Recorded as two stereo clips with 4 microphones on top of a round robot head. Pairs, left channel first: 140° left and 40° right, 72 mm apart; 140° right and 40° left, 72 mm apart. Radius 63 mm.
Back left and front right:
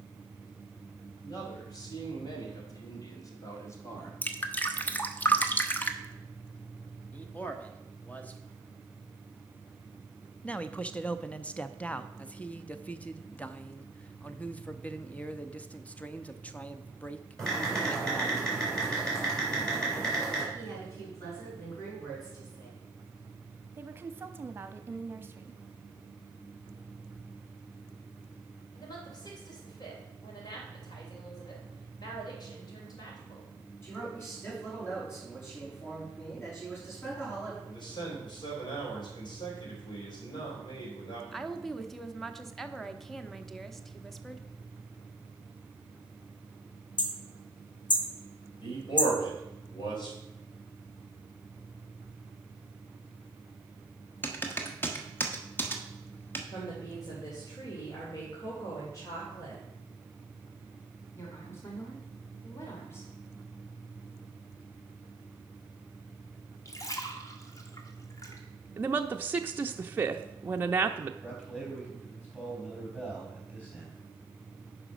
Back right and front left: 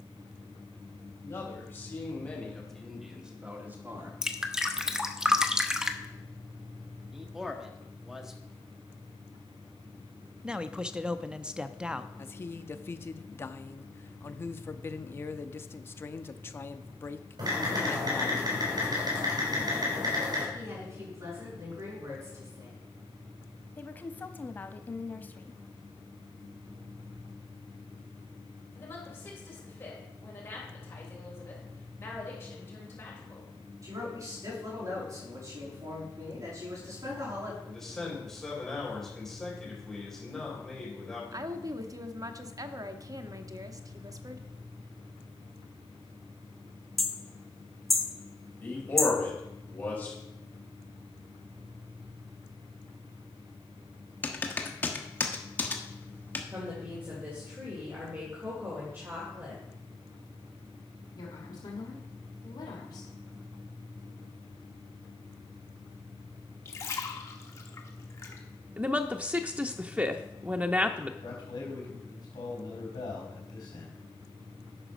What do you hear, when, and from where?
1.2 s a man speaking: 170° left, 3 m; by 4.1 s 85° left, 2 m
4.2 s dripping: 110° left, 0.8 m
7.1 s a man speaking: 115° left, 1.1 m
10.4 s a man speaking: 100° left, 0.6 m
12.2 s a man speaking: 165° right, 0.7 m
17.4 s typing on a keyboard: 60° left, 4 m
20.5 s a woman speaking: 85° left, 5.5 m
23.8 s a woman speaking: 85° right, 0.9 m
28.8 s a woman speaking: 165° left, 3 m
33.8 s a man speaking: 80° left, 5.5 m
37.6 s a man speaking: 135° left, 3.5 m
41.3 s a woman speaking: 55° left, 0.8 m
47.0 s hammering: 135° left, 1.1 m
48.6 s a man speaking: 155° left, 3 m
54.2 s typing on a keyboard: straight behind, 1.2 m
56.5 s a woman speaking: 100° left, 2.5 m
61.1 s a woman speaking: 165° right, 2.0 m
66.7 s a splash: 175° left, 1.2 m
68.8 s a woman speaking: 10° right, 0.5 m
71.2 s a man speaking: 145° right, 3.5 m